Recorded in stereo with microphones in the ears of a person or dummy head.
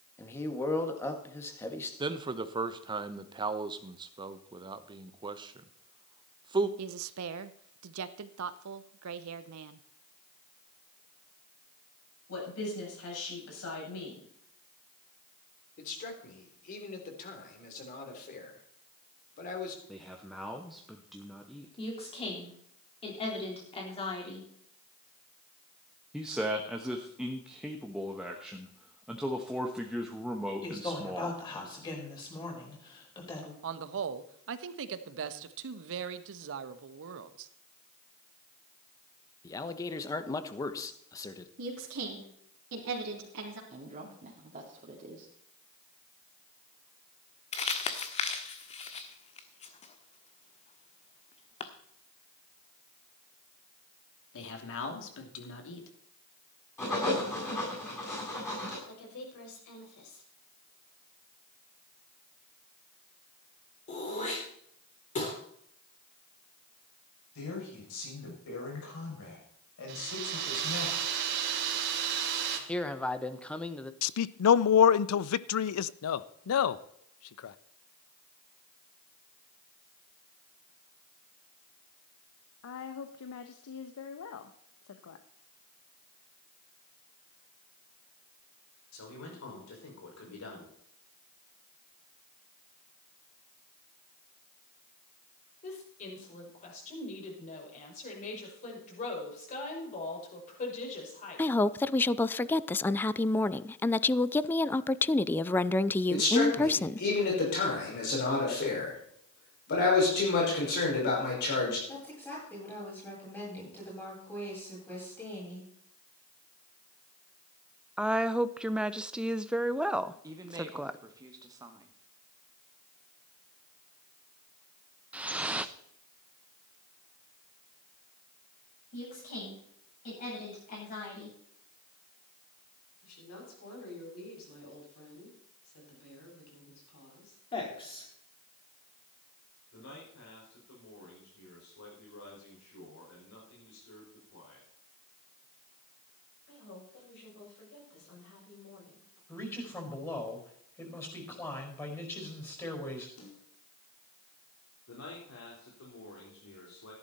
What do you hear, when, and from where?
0.2 s a man speaking: 15° left (ahead or behind), 1.8 m
2.0 s a man speaking: 25° right (ahead or behind), 0.9 m
6.8 s a woman speaking: 75° right (ahead or behind), 0.8 m
12.3 s a woman speaking: 85° left, 7 m
15.8 s a man speaking: 45° left (ahead or behind), 3.5 m
19.9 s a man speaking: centre (ahead or behind), 1.0 m
21.8 s a woman speaking: 25° left (ahead or behind), 4 m
26.1 s a man speaking: centre (ahead or behind), 1.2 m
30.6 s a woman speaking: 25° left (ahead or behind), 4.5 m
33.6 s a man speaking: 70° right (ahead or behind), 1.0 m
39.4 s a man speaking: 20° left (ahead or behind), 1.1 m
41.6 s a woman speaking: 70° right (ahead or behind), 3 m
43.7 s a woman speaking: 40° right (ahead or behind), 2.5 m
47.5 s crumpling: 30° left (ahead or behind), 1.3 m
54.3 s a man speaking: 75° left (ahead or behind), 3 m
56.8 s writing: 10° left (ahead or behind), 8 m
58.9 s a woman speaking: 90° left, 5.5 m
63.9 s throat clearing: 35° left (ahead or behind), 3.5 m
67.3 s a man speaking: 70° left (ahead or behind), 7 m
69.9 s a hair dryer: 60° right (ahead or behind), 3 m
72.7 s a man speaking: 5° left (ahead or behind), 0.9 m
74.0 s a man speaking: 75° left (ahead or behind), 0.6 m
76.0 s a man speaking: 75° left (ahead or behind), 0.8 m
82.6 s a woman speaking: 80° left, 1.0 m
88.9 s a man speaking: 75° left (ahead or behind), 6 m
95.6 s a woman speaking: 45° left (ahead or behind), 5 m
101.4 s a woman speaking: 10° left (ahead or behind), 0.5 m
106.1 s a man speaking: 45° left (ahead or behind), 5.5 m
111.9 s a woman speaking: 10° left (ahead or behind), 10 m
118.0 s a woman speaking: 5° right (ahead or behind), 0.6 m
120.2 s a woman speaking: 20° right (ahead or behind), 1.8 m
125.1 s dripping: 10° right (ahead or behind), 0.6 m
128.9 s a woman speaking: 40° left (ahead or behind), 9 m
133.0 s a woman speaking: 85° left, 7.5 m
137.5 s a man speaking: 25° left (ahead or behind), 4 m
139.7 s a man speaking: 75° left (ahead or behind), 5.5 m
146.5 s a woman speaking: 60° left (ahead or behind), 7.5 m
149.3 s a man speaking: 15° left (ahead or behind), 4.5 m
153.2 s a snare drum: 85° left, 4.5 m
154.9 s a man speaking: 85° left, 4 m